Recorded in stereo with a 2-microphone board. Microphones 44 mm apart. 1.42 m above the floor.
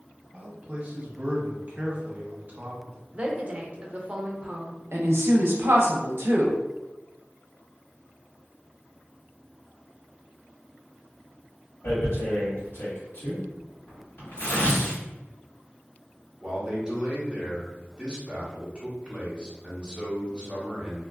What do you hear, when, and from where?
0.3 s a man speaking: 35° right (ahead or behind), 0.9 m
3.1 s a woman speaking: 30° right (ahead or behind), 0.5 m
4.9 s a woman speaking: 65° right (ahead or behind), 0.5 m
11.8 s tearing paper: 65° left (ahead or behind), 1.7 m
16.4 s a man speaking: 25° right (ahead or behind), 1.0 m